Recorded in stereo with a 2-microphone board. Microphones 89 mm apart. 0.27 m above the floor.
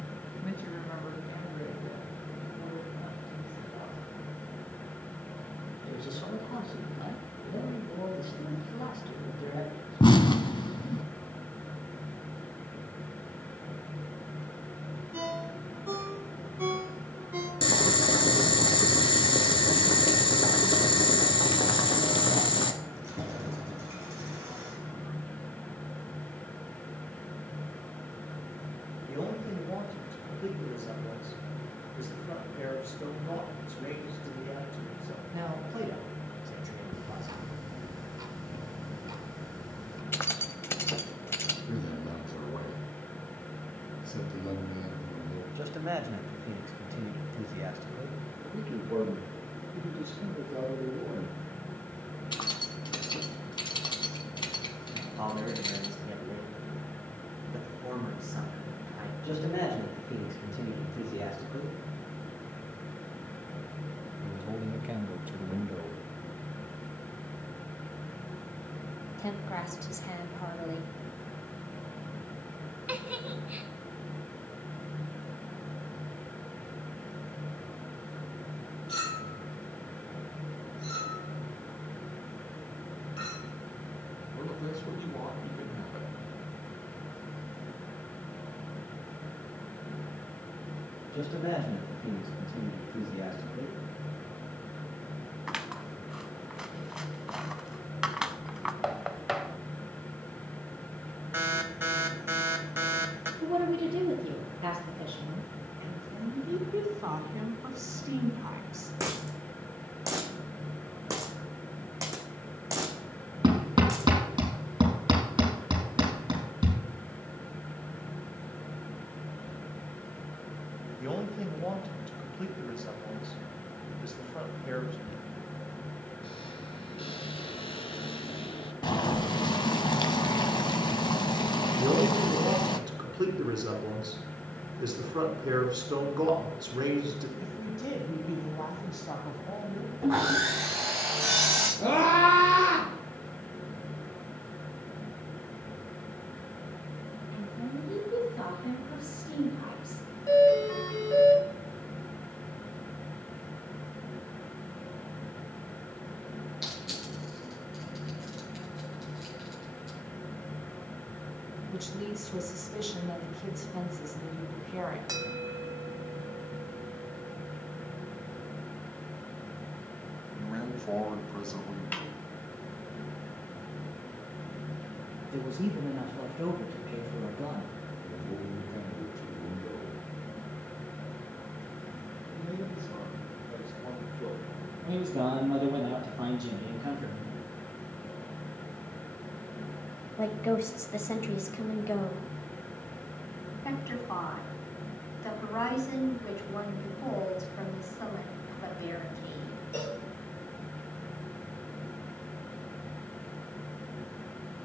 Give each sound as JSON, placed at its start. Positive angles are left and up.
{"t": 0.4, "sound": "a woman speaking", "side_deg": 10, "distance_m": 1.5}
{"t": 5.8, "sound": "a man speaking", "side_deg": 60, "distance_m": 3.0}
{"t": 10.0, "sound": "an explosion", "side_deg": 60, "distance_m": 0.7}
{"t": 15.1, "sound": "a ringtone", "side_deg": -25, "distance_m": 1.8}
{"t": 17.6, "sound": "boiling", "side_deg": 70, "distance_m": 1.1}
{"t": 22.8, "sound": "keys jangling", "side_deg": -30, "distance_m": 3.5}
{"t": 29.1, "sound": "a man speaking", "side_deg": 25, "distance_m": 4.5}
{"t": 35.3, "sound": "a man speaking", "side_deg": -45, "distance_m": 2.5}
{"t": 36.9, "sound": "ticking", "side_deg": -45, "distance_m": 0.8}
{"t": 40.1, "sound": "keys jangling", "side_deg": 25, "distance_m": 0.7}
{"t": 41.7, "sound": "a man speaking", "side_deg": 60, "distance_m": 2.0}
{"t": 45.5, "sound": "a man speaking", "side_deg": -30, "distance_m": 1.1}
{"t": 48.4, "sound": "a man speaking", "side_deg": -25, "distance_m": 6.5}
{"t": 52.3, "sound": "keys jangling", "side_deg": 60, "distance_m": 1.3}
{"t": 54.9, "sound": "a man speaking", "side_deg": -30, "distance_m": 5.0}
{"t": 59.2, "sound": "a man speaking", "side_deg": 35, "distance_m": 6.5}
{"t": 64.2, "sound": "a man speaking", "side_deg": -20, "distance_m": 1.1}
{"t": 69.2, "sound": "a woman speaking", "side_deg": 35, "distance_m": 1.2}
{"t": 72.9, "sound": "a giggle", "side_deg": -20, "distance_m": 0.8}
{"t": 78.9, "sound": "a clink", "side_deg": 85, "distance_m": 4.5}
{"t": 84.3, "sound": "a woman speaking", "side_deg": 35, "distance_m": 2.5}
{"t": 91.1, "sound": "a man speaking", "side_deg": 50, "distance_m": 5.5}
{"t": 95.5, "sound": "scissors", "side_deg": -5, "distance_m": 0.7}
{"t": 98.8, "sound": "knocking", "side_deg": -5, "distance_m": 0.7}
{"t": 101.3, "sound": "an alarm", "side_deg": -25, "distance_m": 1.2}
{"t": 103.4, "sound": "a woman speaking", "side_deg": -75, "distance_m": 3.0}
{"t": 105.8, "sound": "a woman speaking", "side_deg": -40, "distance_m": 2.0}
{"t": 109.0, "sound": "a dropped coin", "side_deg": -35, "distance_m": 2.5}
{"t": 113.4, "sound": "hammering", "side_deg": -60, "distance_m": 3.5}
{"t": 119.4, "sound": "a squeak", "side_deg": 75, "distance_m": 7.5}
{"t": 121.0, "sound": "a man speaking", "side_deg": 10, "distance_m": 1.6}
{"t": 125.1, "sound": "a squeak", "side_deg": 90, "distance_m": 0.7}
{"t": 128.8, "sound": "boiling", "side_deg": 60, "distance_m": 0.9}
{"t": 131.8, "sound": "a man speaking", "side_deg": -50, "distance_m": 2.5}
{"t": 137.4, "sound": "a woman speaking", "side_deg": 45, "distance_m": 1.7}
{"t": 140.0, "sound": "sawing", "side_deg": -30, "distance_m": 3.0}
{"t": 141.8, "sound": "a scream", "side_deg": 30, "distance_m": 5.0}
{"t": 147.3, "sound": "a woman speaking", "side_deg": 55, "distance_m": 4.5}
{"t": 150.3, "sound": "a doorbell", "side_deg": 35, "distance_m": 2.5}
{"t": 156.6, "sound": "crushing", "side_deg": -5, "distance_m": 5.5}
{"t": 161.7, "sound": "a woman speaking", "side_deg": 0, "distance_m": 2.5}
{"t": 165.1, "sound": "a bell", "side_deg": -45, "distance_m": 1.5}
{"t": 170.4, "sound": "a man speaking", "side_deg": 10, "distance_m": 1.4}
{"t": 171.9, "sound": "a snare drum", "side_deg": 20, "distance_m": 1.5}
{"t": 175.3, "sound": "a man speaking", "side_deg": -25, "distance_m": 6.0}
{"t": 178.0, "sound": "a man speaking", "side_deg": 40, "distance_m": 7.5}
{"t": 182.3, "sound": "a man speaking", "side_deg": 30, "distance_m": 6.5}
{"t": 184.8, "sound": "a man speaking", "side_deg": -50, "distance_m": 2.5}
{"t": 190.2, "sound": "a woman speaking", "side_deg": 30, "distance_m": 1.0}
{"t": 193.7, "sound": "a woman speaking", "side_deg": 35, "distance_m": 2.5}
{"t": 199.7, "sound": "a cowbell", "side_deg": 30, "distance_m": 6.5}